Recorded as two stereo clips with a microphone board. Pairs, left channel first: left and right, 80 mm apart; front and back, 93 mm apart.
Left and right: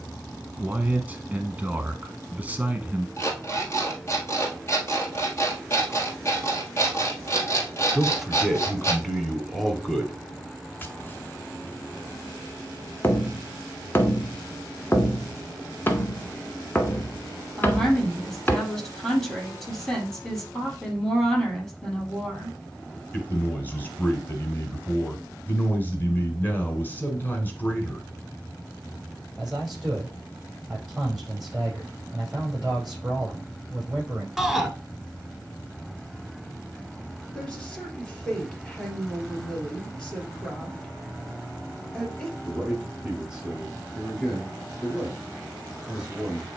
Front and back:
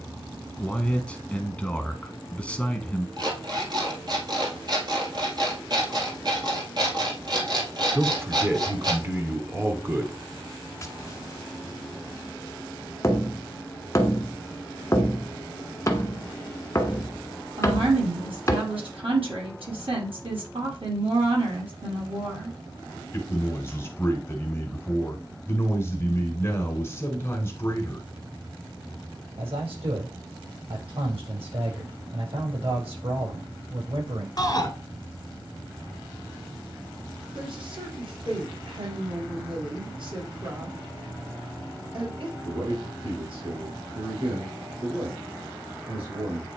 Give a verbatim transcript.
quiet and dark beside him. Don't forget who can do you all good. A harmony established contrary to sense is often more onerous than a war. If the noise was great that he made before, the noise that he made now was seven times greater. As I stood, I plunged and staggered, and I found the dog sprawling, with whimpering. Ah! There's a certain fate hanging over Willie, said Crop. And if the right fate, so there again, the what? As one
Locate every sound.
0.6 s a man speaking: 55° right, 1.1 m
3.2 s an alarm clock: 145° left, 1.9 m
7.9 s a man speaking: straight behind, 1.2 m
10.8 s tapping: 35° left, 0.9 m
17.6 s a woman speaking: 175° left, 4 m
23.1 s a man speaking: 40° left, 1.7 m
29.4 s a man speaking: 175° right, 5.5 m
34.4 s a shout: 5° right, 1.4 m
37.4 s a woman speaking: 170° left, 3.5 m
42.5 s a man speaking: 170° right, 3 m